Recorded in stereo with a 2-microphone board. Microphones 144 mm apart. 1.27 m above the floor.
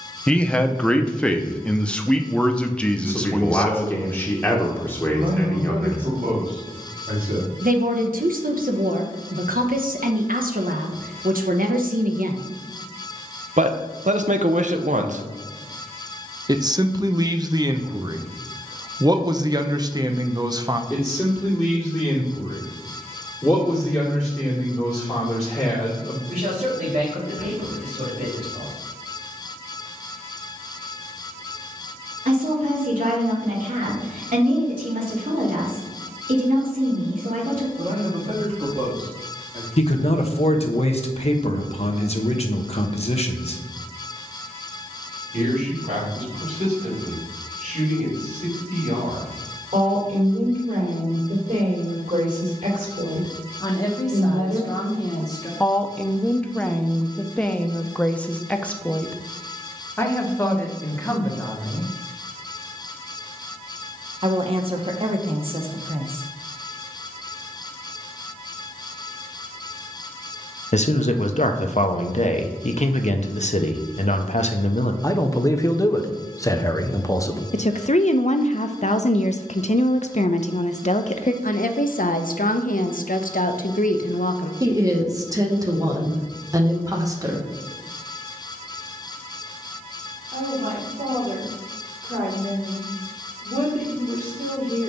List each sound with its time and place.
0.3 s a man speaking: 10° left (ahead or behind), 0.7 m
3.0 s a man speaking: 15° left (ahead or behind), 0.9 m
5.1 s a man speaking: 75° right (ahead or behind), 2.5 m
7.6 s a woman speaking: 75° right (ahead or behind), 1.0 m
13.6 s a man speaking: 60° right (ahead or behind), 0.7 m
16.5 s a man speaking: 30° right (ahead or behind), 0.6 m
20.9 s a man speaking: 10° left (ahead or behind), 2.5 m
26.3 s a man speaking: 75° right (ahead or behind), 3 m
32.2 s a woman speaking: 75° right (ahead or behind), 2.5 m
37.8 s a man speaking: 45° right (ahead or behind), 2 m
39.8 s a man speaking: 45° left (ahead or behind), 0.9 m
45.3 s a man speaking: 70° right (ahead or behind), 3 m
49.7 s a woman speaking: 65° right (ahead or behind), 3 m
53.6 s a woman speaking: 25° left (ahead or behind), 1.4 m
55.6 s a woman speaking: 10° left (ahead or behind), 0.6 m
60.0 s a man speaking: 15° left (ahead or behind), 1.1 m
64.2 s a woman speaking: 40° right (ahead or behind), 1.0 m
70.7 s a man speaking: 55° left (ahead or behind), 0.7 m
75.0 s a man speaking: 20° left (ahead or behind), 0.7 m
77.5 s a woman speaking: 55° left (ahead or behind), 0.6 m
81.4 s a woman speaking: 75° left (ahead or behind), 0.6 m
84.6 s a woman speaking: 25° right (ahead or behind), 1.1 m
90.3 s a woman speaking: 70° right (ahead or behind), 3.5 m